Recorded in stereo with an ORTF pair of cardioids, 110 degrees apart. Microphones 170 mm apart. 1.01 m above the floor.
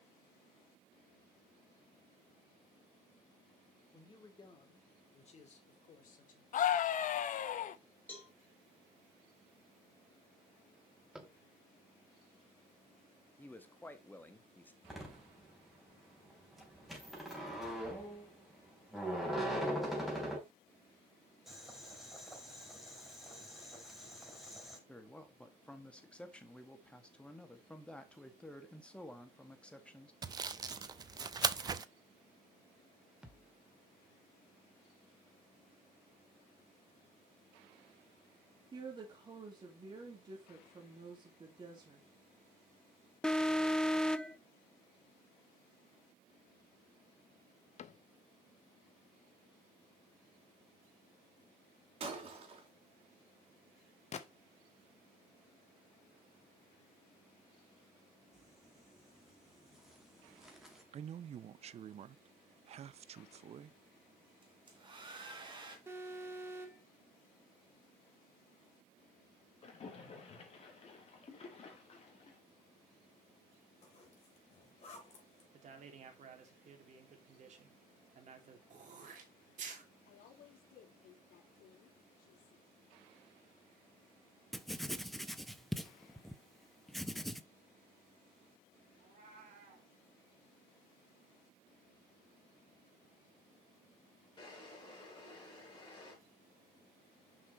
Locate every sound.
3.9 s a man speaking: 20° left, 2.5 m; by 6.4 s 55° left, 3 m
6.5 s a scream: 50° left, 0.9 m
8.1 s a cowbell: 10° left, 4.5 m
11.2 s tapping: 5° right, 1.2 m
13.4 s a man speaking: 10° left, 1.4 m
14.8 s a door slam: straight ahead, 4 m
21.5 s boiling: straight ahead, 4.5 m
24.9 s a man speaking: 5° left, 1.8 m
30.2 s sawing: 25° right, 0.6 m
33.2 s a thud: 5° right, 1.8 m
38.7 s a woman speaking: 30° right, 2.5 m
43.2 s an alarm: 5° left, 0.6 m
47.8 s a cupboard door: 45° left, 0.7 m
52.0 s breaking glass: 35° right, 4.5 m
54.1 s a gunshot: 40° left, 1.0 m
58.3 s crumpling: straight ahead, 2.5 m
60.9 s a man speaking: 40° right, 0.6 m
64.4 s a hair dryer: 30° right, 2.5 m
65.9 s an alarm: 15° right, 4 m
69.6 s a splash: 40° left, 2.5 m
73.8 s a zipper: 40° left, 4 m
75.5 s a man speaking: 45° right, 2.5 m
78.7 s throat clearing: 50° right, 2.5 m
80.1 s a woman speaking: 65° left, 2.5 m
84.5 s writing: straight ahead, 0.5 m
89.0 s a cat meowing: 60° right, 3.5 m
94.4 s a drawer: 25° left, 5 m